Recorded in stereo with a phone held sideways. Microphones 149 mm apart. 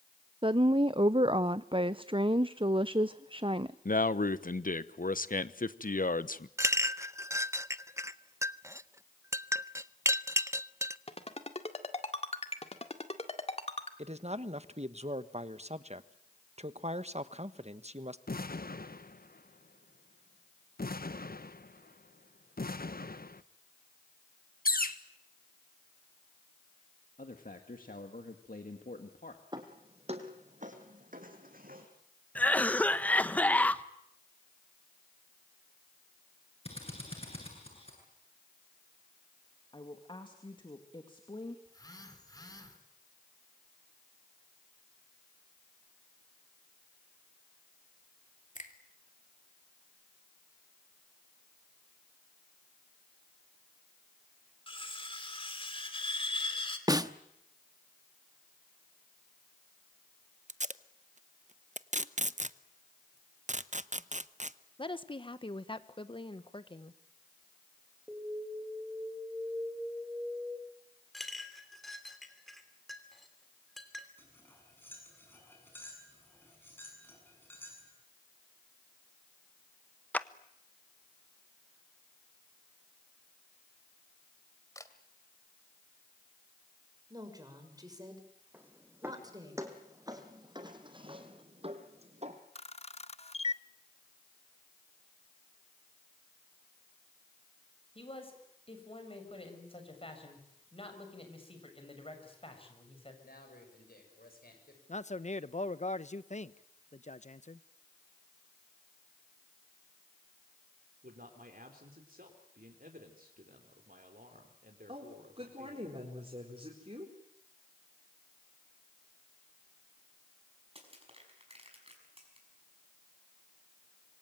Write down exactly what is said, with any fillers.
suddenly overawed by a strange, delicious shyness. Now Ruth and Dick were a scant fifty yards from... It is not enough to be absorbed by your subject. To acquire self-confidence, you must... Other factors, however, have played important part. I will ask you to explain... Let us be happy without quibbling and quirking. No, John, she said. Not today. He was, if one may put it in such a fashion, not looking at Miss Seyfried in the directest fashion when he said, "Now Ruth and Dick were a scant fifty." Not so near to Beauregard as you think, the judge answered. Would not my absence itself be an evidence to them of my alarm, and therefore... Oh, good morning, mademoiselle. Is it you?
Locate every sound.
0.4 s a woman speaking: 35° right (ahead or behind), 0.5 m
3.9 s a man speaking: 65° left (ahead or behind), 1.0 m
6.6 s a clink: 20° right (ahead or behind), 0.6 m
11.1 s a ringtone: 45° left (ahead or behind), 1.9 m
14.0 s a man speaking: 45° right (ahead or behind), 1.1 m
18.3 s an explosion: 80° left, 0.9 m
24.6 s a bird: 75° left (ahead or behind), 1.4 m
27.2 s a man speaking: 70° left (ahead or behind), 1.9 m
29.5 s footsteps: 30° right (ahead or behind), 3 m; by 31.9 s 75° right (ahead or behind), 5 m
32.4 s a cough: 10° left (ahead or behind), 1.2 m
36.6 s a drill: 40° left (ahead or behind), 9 m
39.7 s a woman speaking: 35° left (ahead or behind), 2.5 m
41.6 s a phone buzzing: 25° left (ahead or behind), 3.5 m
48.5 s a finger snap: 60° left (ahead or behind), 2.5 m
54.7 s cutlery clinking: 35° left (ahead or behind), 2.5 m
56.9 s a snare drum: 25° right (ahead or behind), 0.9 m
60.5 s tape being pulled: 55° right (ahead or behind), 0.7 m
64.8 s a woman speaking: 35° left (ahead or behind), 1.4 m
68.1 s an alarm: 10° right (ahead or behind), 4 m
71.1 s a clink: centre (ahead or behind), 3 m
74.2 s cutlery clinking: 15° left (ahead or behind), 8 m
80.1 s a clap: 10° left (ahead or behind), 0.8 m
84.8 s a camera shutter: 20° left (ahead or behind), 1.8 m
87.1 s a woman speaking: 25° right (ahead or behind), 6.5 m
88.5 s footsteps: 10° right (ahead or behind), 3.5 m; by 92.4 s 50° right (ahead or behind), 2.5 m
92.5 s a camera shutter: 45° left (ahead or behind), 0.5 m
98.0 s a man speaking: 40° left (ahead or behind), 6.5 m
103.2 s a man speaking: 85° left, 8 m
104.9 s a man speaking: 50° left (ahead or behind), 0.9 m
111.0 s a man speaking: 80° right, 3.5 m
114.9 s a woman speaking: 45° right (ahead or behind), 4.5 m
120.8 s crushing: 40° right (ahead or behind), 6 m